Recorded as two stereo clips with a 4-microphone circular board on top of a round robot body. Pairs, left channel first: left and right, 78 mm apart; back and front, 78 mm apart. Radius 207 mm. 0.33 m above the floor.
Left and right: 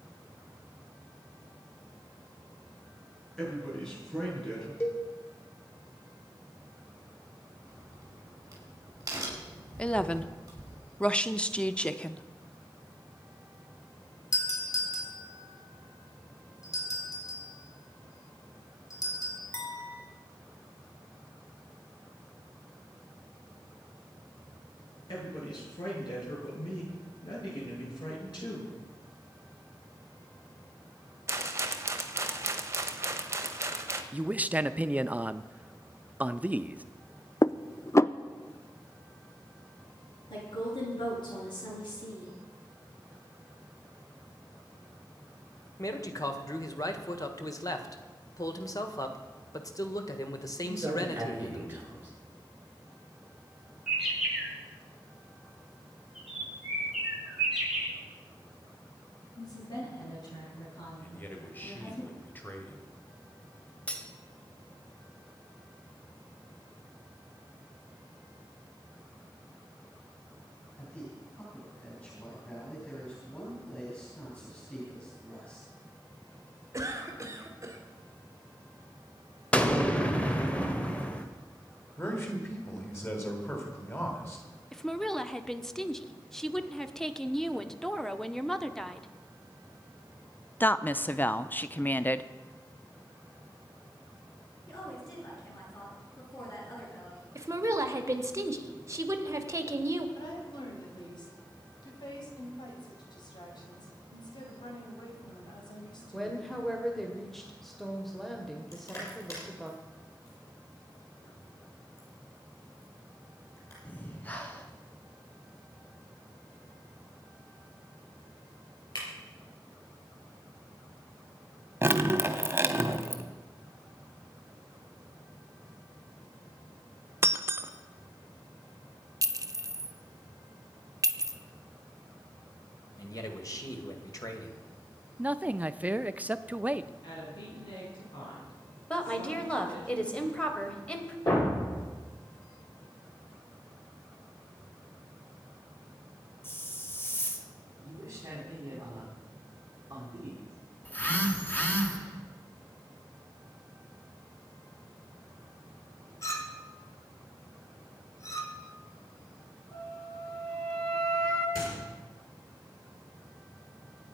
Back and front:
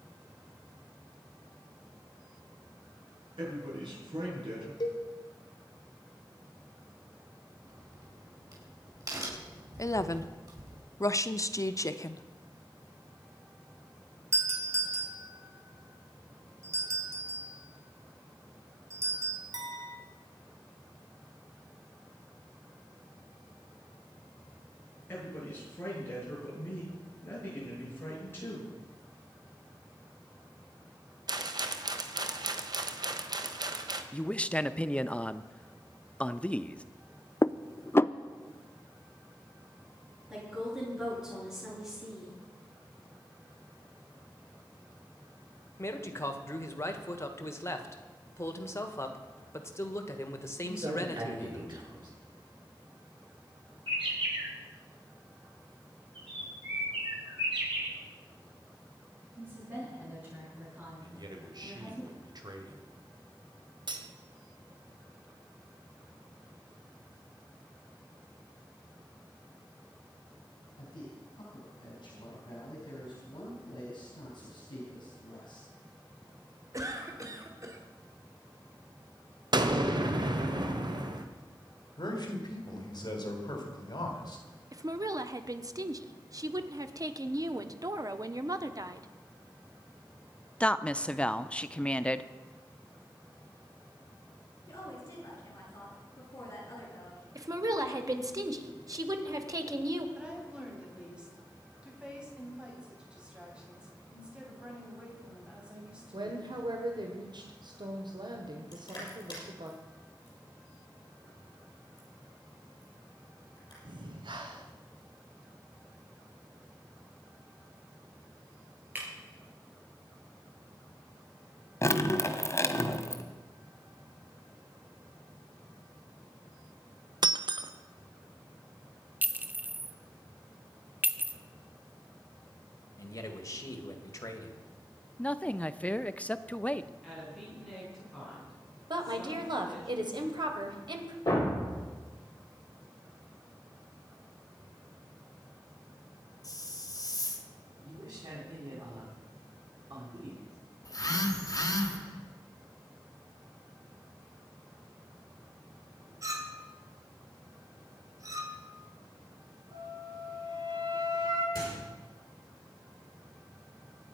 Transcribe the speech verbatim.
everybody's brain dead. eleven. Russian stewed chicken. Everybody's frightened at her but me, and I begin to be frightened too. You wished an opinion on, on these. Like golden boats on the sunny sea. Merchikov drew his right foot up to his left, pulled himself up, but still looked at him with the same serenity. Missus Bennett had a turn for economy. Yet it was she who betrayed him. At the upper Edgewater Valley, there is one place not so steep as the rest. Very few people, he says, are perfectly honest. If Marilla had been stingy, she wouldn't have taken you and Dora when your mother died. Stop, Miss Savell, she commanded. You always did like him, I thought, before that other fellow. If Marilla had been stingy, she wouldn't have taken you. But I have learned, at least, to face and fight such distractions, instead of running away from them as I used to. When, however, they reached Stone's Landing, the cipher looked above. Yet it was she who had betrayed him. Nothing, I fear, except to wait. At a beaten egg to find. But, my dear love, it is improper, imp- You wish to have an opinion on, on these.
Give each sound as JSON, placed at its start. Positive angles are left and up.
{"t": 3.4, "sound": "a man speaking", "azimuth_deg": 10, "distance_m": 6.5}
{"t": 4.8, "sound": "a cowbell", "azimuth_deg": 150, "distance_m": 3.0}
{"t": 7.6, "sound": "a crack", "azimuth_deg": -40, "distance_m": 5.0}
{"t": 9.8, "sound": "a woman speaking", "azimuth_deg": 160, "distance_m": 1.0}
{"t": 14.3, "sound": "a doorbell", "azimuth_deg": 50, "distance_m": 4.0}
{"t": 19.5, "sound": "a clink", "azimuth_deg": 35, "distance_m": 3.5}
{"t": 25.1, "sound": "a man speaking", "azimuth_deg": 115, "distance_m": 7.5}
{"t": 31.3, "sound": "a rattle", "azimuth_deg": -35, "distance_m": 1.2}
{"t": 34.1, "sound": "a man speaking", "azimuth_deg": -130, "distance_m": 0.9}
{"t": 37.4, "sound": "dishes clattering", "azimuth_deg": 130, "distance_m": 0.7}
{"t": 40.3, "sound": "a woman speaking", "azimuth_deg": 85, "distance_m": 8.0}
{"t": 45.8, "sound": "a man speaking", "azimuth_deg": 125, "distance_m": 1.8}
{"t": 50.6, "sound": "a man speaking", "azimuth_deg": -25, "distance_m": 8.0}
{"t": 53.9, "sound": "a bird", "azimuth_deg": -5, "distance_m": 5.5}
{"t": 59.4, "sound": "a woman speaking", "azimuth_deg": 65, "distance_m": 6.0}
{"t": 61.0, "sound": "a man speaking", "azimuth_deg": 25, "distance_m": 2.5}
{"t": 63.9, "sound": "cutlery clinking", "azimuth_deg": 20, "distance_m": 1.7}
{"t": 70.8, "sound": "a man speaking", "azimuth_deg": 155, "distance_m": 4.0}
{"t": 76.7, "sound": "a cough", "azimuth_deg": -45, "distance_m": 2.5}
{"t": 79.5, "sound": "an explosion", "azimuth_deg": 20, "distance_m": 1.7}
{"t": 82.0, "sound": "a man speaking", "azimuth_deg": 150, "distance_m": 3.5}
{"t": 84.7, "sound": "a woman speaking", "azimuth_deg": 10, "distance_m": 1.3}
{"t": 90.6, "sound": "a woman speaking", "azimuth_deg": 120, "distance_m": 0.9}
{"t": 94.7, "sound": "a woman speaking", "azimuth_deg": 125, "distance_m": 8.0}
{"t": 97.3, "sound": "a woman speaking", "azimuth_deg": -40, "distance_m": 1.9}
{"t": 100.2, "sound": "a woman speaking", "azimuth_deg": 75, "distance_m": 4.0}
{"t": 106.1, "sound": "a woman speaking", "azimuth_deg": 5, "distance_m": 1.8}
{"t": 108.7, "sound": "crushing", "azimuth_deg": 140, "distance_m": 7.0}
{"t": 113.8, "sound": "breathing", "azimuth_deg": 20, "distance_m": 1.3}
{"t": 119.0, "sound": "breaking glass", "azimuth_deg": 65, "distance_m": 4.5}
{"t": 121.8, "sound": "dripping", "azimuth_deg": -140, "distance_m": 1.5}
{"t": 127.2, "sound": "breaking glass", "azimuth_deg": -30, "distance_m": 0.7}
{"t": 129.2, "sound": "a clink", "azimuth_deg": -65, "distance_m": 1.2}
{"t": 133.0, "sound": "a man speaking", "azimuth_deg": 130, "distance_m": 2.0}
{"t": 135.2, "sound": "a man speaking", "azimuth_deg": -130, "distance_m": 0.9}
{"t": 137.0, "sound": "a woman speaking", "azimuth_deg": 90, "distance_m": 6.5}
{"t": 138.9, "sound": "a woman speaking", "azimuth_deg": 15, "distance_m": 2.5}
{"t": 141.3, "sound": "a thud", "azimuth_deg": 135, "distance_m": 9.0}
{"t": 146.4, "sound": "a hiss", "azimuth_deg": 145, "distance_m": 2.0}
{"t": 147.8, "sound": "a man speaking", "azimuth_deg": -35, "distance_m": 3.5}
{"t": 150.8, "sound": "a phone buzzing", "azimuth_deg": 150, "distance_m": 2.0}
{"t": 156.2, "sound": "a clink", "azimuth_deg": 45, "distance_m": 2.5}
{"t": 159.7, "sound": "a flute", "azimuth_deg": 20, "distance_m": 9.0}
{"t": 161.6, "sound": "a squeak", "azimuth_deg": 140, "distance_m": 8.0}